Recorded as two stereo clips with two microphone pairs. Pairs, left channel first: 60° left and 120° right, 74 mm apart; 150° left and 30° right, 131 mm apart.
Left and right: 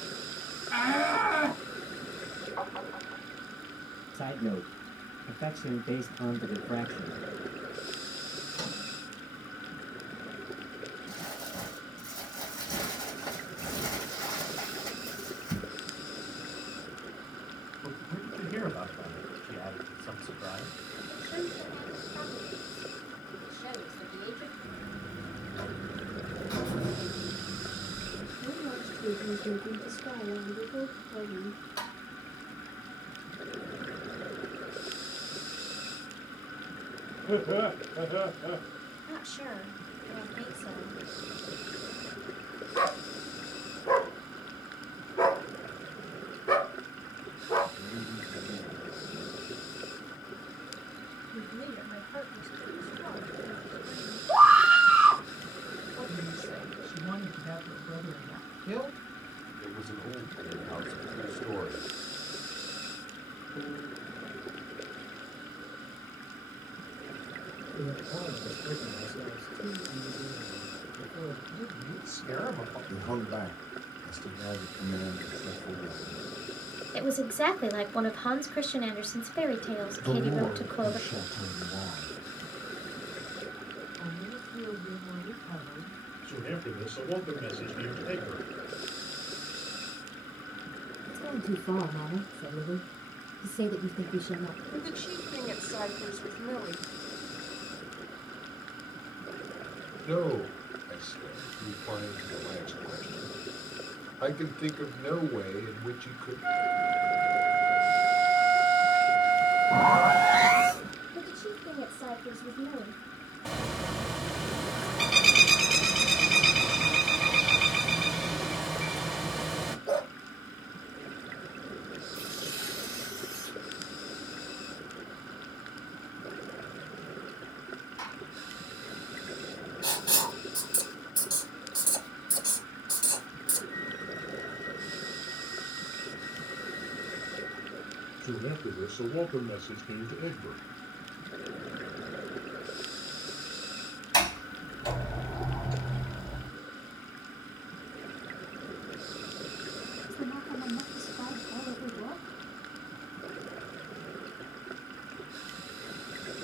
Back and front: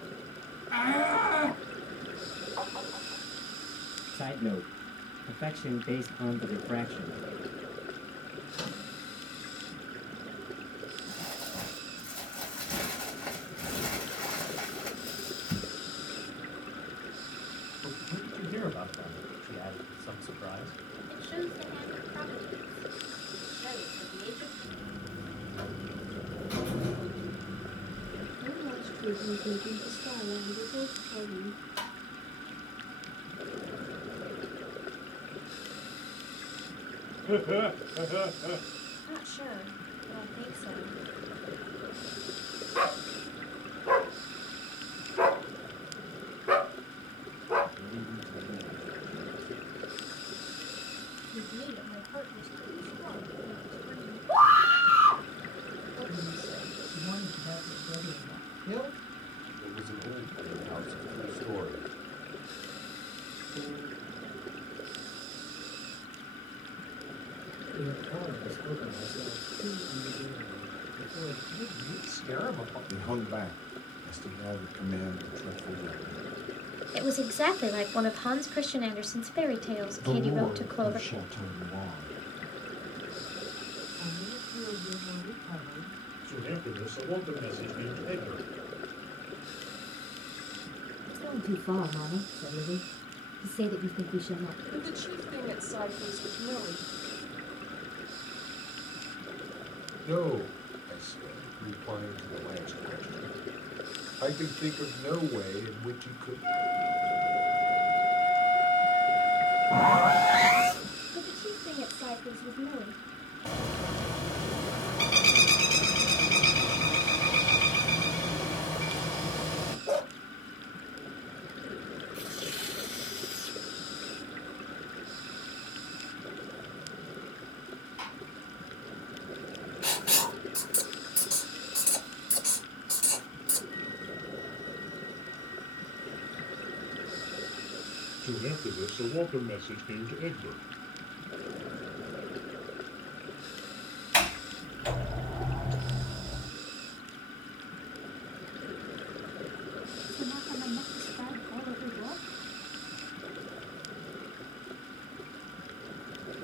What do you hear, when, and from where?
0.7 s a shout: 110° left, 1.9 m
2.6 s tapping: 20° left, 0.7 m
4.1 s a man speaking: 60° left, 3.5 m
8.5 s a microwave: 55° left, 2.5 m
11.1 s crumpling: 65° left, 2.5 m
17.8 s a man speaking: 115° left, 1.1 m
21.1 s a woman speaking: 45° left, 2.0 m
24.6 s a buzzer: 45° left, 3 m
28.4 s a woman speaking: 65° left, 2.5 m
31.8 s tapping: 85° left, 1.7 m
37.3 s laughter: 65° left, 3 m
39.1 s a woman speaking: 140° left, 1.2 m
42.8 s a dog barking: 45° left, 1.4 m
47.8 s a man speaking: 50° left, 3.5 m
51.3 s a woman speaking: 85° left, 2.5 m
54.3 s a scream: 70° right, 1.5 m
56.0 s a woman speaking: 50° right, 1.7 m
59.6 s a man speaking: 20° right, 1.0 m
63.5 s a piano: 50° left, 3.5 m
67.8 s a man speaking: 80° left, 3 m
71.5 s a man speaking: 90° left, 2.0 m
72.9 s a man speaking: 75° left, 4 m
76.9 s a woman speaking: 40° left, 0.9 m
80.0 s a man speaking: 70° left, 1.9 m
84.0 s a woman speaking: 45° left, 1.9 m
86.2 s a man speaking: 5° left, 1.2 m
91.1 s a woman speaking: 55° left, 3.5 m
94.7 s a woman speaking: 5° right, 1.0 m
100.0 s a man speaking: 5° left, 1.3 m
106.4 s a flute: 50° right, 0.9 m
109.7 s a zipper: 85° left, 2.0 m
111.1 s a woman speaking: 80° left, 3 m
113.5 s a bird: 160° left, 1.0 m
119.9 s a dog barking: 60° left, 3.5 m
122.1 s tearing paper: 50° left, 2.5 m
128.0 s a gunshot: 45° left, 2.5 m
129.8 s writing: 70° left, 4 m
133.7 s a flute: 80° left, 2.5 m
138.2 s a man speaking: 50° left, 4.5 m
144.1 s a sliding door: 70° left, 3.5 m
150.1 s a woman speaking: 70° left, 1.7 m